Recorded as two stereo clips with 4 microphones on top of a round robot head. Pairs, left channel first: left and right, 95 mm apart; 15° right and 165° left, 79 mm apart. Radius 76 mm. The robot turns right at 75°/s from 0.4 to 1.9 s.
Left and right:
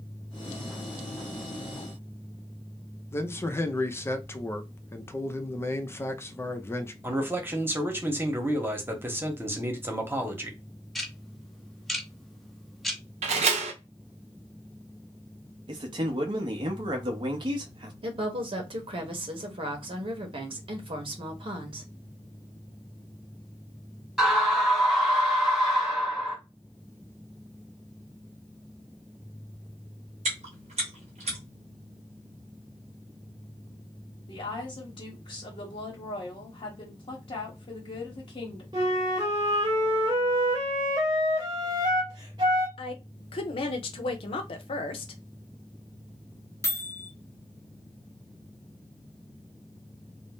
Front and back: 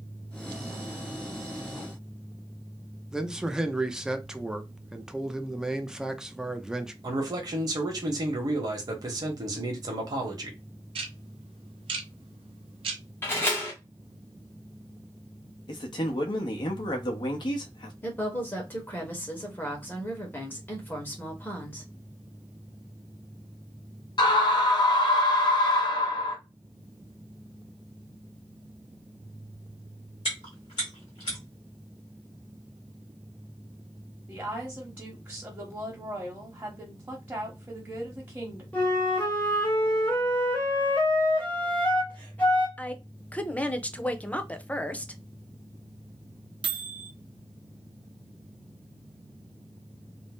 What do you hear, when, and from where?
3.1 s a man speaking: 95° left, 0.6 m
7.0 s a man speaking: 155° right, 1.0 m
10.9 s ticking: straight behind, 0.7 m
13.2 s a door slam: 85° right, 0.7 m
15.7 s a man speaking: 45° right, 0.7 m
18.0 s a woman speaking: 80° right, 1.0 m
24.2 s a scream: 5° right, 1.5 m
30.2 s chewing: 65° right, 1.3 m
34.3 s a woman speaking: 105° left, 1.0 m
38.7 s a flute: 85° right, 0.5 m
42.8 s a woman speaking: 60° left, 0.6 m
46.6 s a microwave: 155° left, 0.6 m